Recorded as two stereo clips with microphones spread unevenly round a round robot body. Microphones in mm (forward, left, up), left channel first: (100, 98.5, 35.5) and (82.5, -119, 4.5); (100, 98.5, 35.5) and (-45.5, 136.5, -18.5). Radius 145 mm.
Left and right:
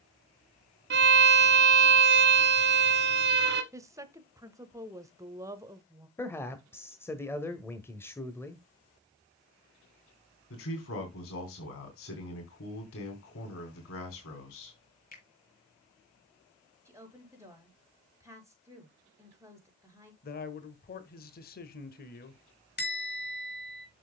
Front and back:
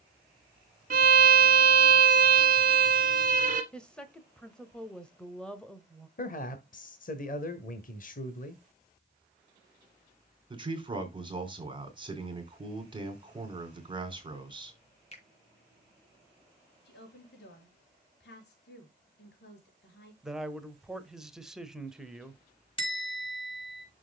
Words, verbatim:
His second principle was the love of water. Perhaps, said the other, winking shrewdly. The tree frog was also out, sitting in a cool, damp corner of the grass rows. She opened the door, passed through, and closed it behind her. Then I would report his decision to you.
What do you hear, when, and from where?
0.9 s a violin: 145° right, 0.7 m
3.7 s a woman speaking: 135° right, 1.0 m
6.2 s a man speaking: straight ahead, 1.5 m
10.5 s a man speaking: 125° left, 3.5 m
15.1 s a finger snap: 35° left, 4.5 m
16.9 s a woman speaking: 20° right, 5.5 m
20.2 s a man speaking: 115° left, 1.2 m
22.8 s a bell: 45° left, 5.5 m